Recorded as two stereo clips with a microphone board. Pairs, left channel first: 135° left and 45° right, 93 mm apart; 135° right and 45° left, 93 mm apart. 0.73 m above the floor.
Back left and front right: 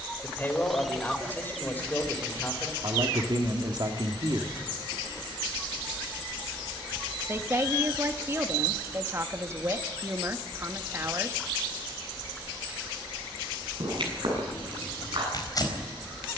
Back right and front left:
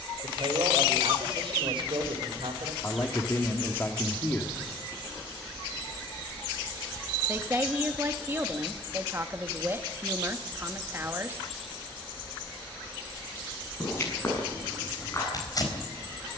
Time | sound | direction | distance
0.2 | a man speaking | 65° left | 3 m
2.8 | a man speaking | 75° right | 1.6 m
7.3 | a woman speaking | 5° right | 1.2 m
13.8 | a pop | 70° right | 8 m
15.3 | tearing paper | straight behind | 4.5 m